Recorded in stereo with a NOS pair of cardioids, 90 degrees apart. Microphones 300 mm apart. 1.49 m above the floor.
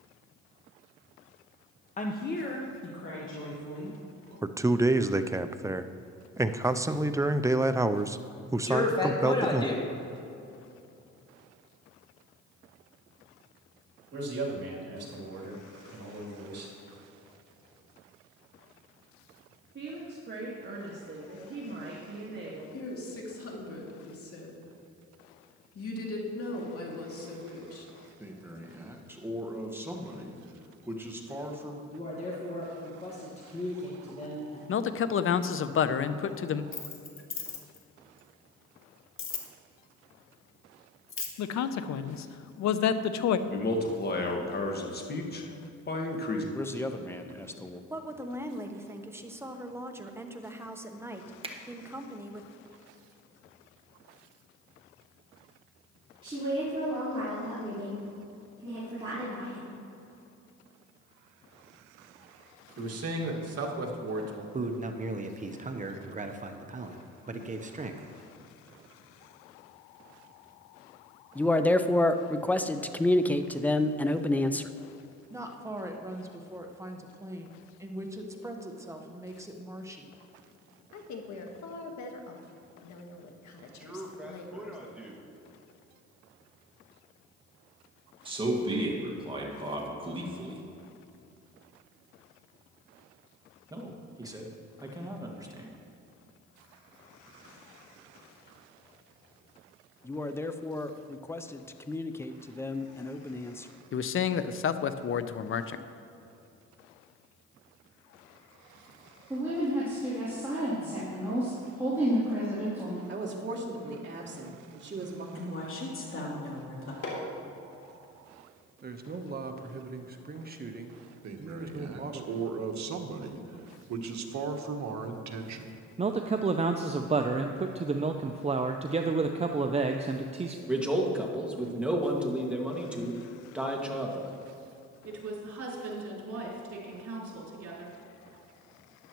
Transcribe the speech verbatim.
"I'm here," he cried joyfully. For two days they camped there, and constantly during daylight hours, Usagi sure, compelled the... "Where's the other man?" asked the warder in a low voice. Felix prayed earnestly that he might be enabled. "Here's six hundred, he said. You didn't know I was so rich." "A very act, or of somebody, which is far from..." "You are therefore requested to communicate to them." Melt a couple of ounces of butter and put to the... The consequence was that the choice... "We multiply our powers of speech by increasing..." "Where's the other man?" asked the woman. "What would the landlady think if she saw her lodger enter the house at night in company with..." She waited for a long while without reading, and had forgotten about him. He was saying that the Southwest Wards... Food not merely appeased hunger and gratified the palate, but it gave strength. "You are therefore requested to communicate to them an open answer." "Not far it runs before it finds a plain, in which it spreads itself and makes it marshy." "I think we are far better off than the cottagers." "Sure, that's what I do." "So be it," replied Bob gleefully. "No," he said, "I cannot understand." "You are therefore requested to communicate to them an open answer." He was saying that the Southwest Wards were marching. The women had stood as silent sentinels, holding the president on. "I was fortunately absent. She was walking why shouldst thou know?" replied. "There's no law prohibiting spring shooting. There is no act or of somebody, which is far from our intention." Melt a couple of ounces of butter and put to the milk and flour, together with a couple of eggs and a teaspoon... Rich old couples, with no one to leave their money to, died childless. "It was the husband and wife taking counsel together."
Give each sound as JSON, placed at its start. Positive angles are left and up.
{"t": 2.0, "sound": "a woman speaking", "azimuth_deg": 25, "distance_m": 0.7}
{"t": 4.4, "sound": "a man speaking", "azimuth_deg": -10, "distance_m": 0.5}
{"t": 8.7, "sound": "a man speaking", "azimuth_deg": 15, "distance_m": 2.5}
{"t": 14.1, "sound": "a man speaking", "azimuth_deg": -55, "distance_m": 3.0}
{"t": 19.8, "sound": "a woman speaking", "azimuth_deg": -35, "distance_m": 1.9}
{"t": 22.7, "sound": "a woman speaking", "azimuth_deg": 50, "distance_m": 2.5}
{"t": 28.2, "sound": "a man speaking", "azimuth_deg": -5, "distance_m": 1.5}
{"t": 31.9, "sound": "a man speaking", "azimuth_deg": 20, "distance_m": 1.9}
{"t": 34.7, "sound": "a man speaking", "azimuth_deg": 45, "distance_m": 0.7}
{"t": 36.7, "sound": "keys jangling", "azimuth_deg": 45, "distance_m": 1.6}
{"t": 41.4, "sound": "a man speaking", "azimuth_deg": 70, "distance_m": 0.7}
{"t": 43.5, "sound": "a man speaking", "azimuth_deg": 35, "distance_m": 1.7}
{"t": 46.5, "sound": "a man speaking", "azimuth_deg": 10, "distance_m": 0.9}
{"t": 47.9, "sound": "a woman speaking", "azimuth_deg": -10, "distance_m": 1.0}
{"t": 51.4, "sound": "a finger snap", "azimuth_deg": -20, "distance_m": 1.3}
{"t": 56.2, "sound": "a woman speaking", "azimuth_deg": -15, "distance_m": 4.5}
{"t": 62.8, "sound": "a man speaking", "azimuth_deg": -55, "distance_m": 2.0}
{"t": 64.5, "sound": "a man speaking", "azimuth_deg": -25, "distance_m": 0.9}
{"t": 71.3, "sound": "a man speaking", "azimuth_deg": 5, "distance_m": 0.5}
{"t": 75.3, "sound": "a woman speaking", "azimuth_deg": -10, "distance_m": 1.3}
{"t": 80.9, "sound": "a woman speaking", "azimuth_deg": 70, "distance_m": 1.6}
{"t": 83.8, "sound": "a man speaking", "azimuth_deg": -5, "distance_m": 2.0}
{"t": 88.2, "sound": "a man speaking", "azimuth_deg": -15, "distance_m": 1.9}
{"t": 93.7, "sound": "a man speaking", "azimuth_deg": -10, "distance_m": 1.9}
{"t": 100.0, "sound": "a man speaking", "azimuth_deg": 10, "distance_m": 0.5}
{"t": 103.9, "sound": "a man speaking", "azimuth_deg": 45, "distance_m": 0.7}
{"t": 109.3, "sound": "a woman speaking", "azimuth_deg": -10, "distance_m": 3.0}
{"t": 113.1, "sound": "a woman speaking", "azimuth_deg": -35, "distance_m": 2.5}
{"t": 115.3, "sound": "a woman speaking", "azimuth_deg": 45, "distance_m": 3.0}
{"t": 117.0, "sound": "hammering", "azimuth_deg": 55, "distance_m": 3.5}
{"t": 118.8, "sound": "a man speaking", "azimuth_deg": -30, "distance_m": 1.1}
{"t": 121.2, "sound": "a man speaking", "azimuth_deg": -65, "distance_m": 1.3}
{"t": 126.0, "sound": "a man speaking", "azimuth_deg": -20, "distance_m": 0.5}
{"t": 130.7, "sound": "a man speaking", "azimuth_deg": -5, "distance_m": 2.0}
{"t": 135.0, "sound": "a woman speaking", "azimuth_deg": -65, "distance_m": 4.0}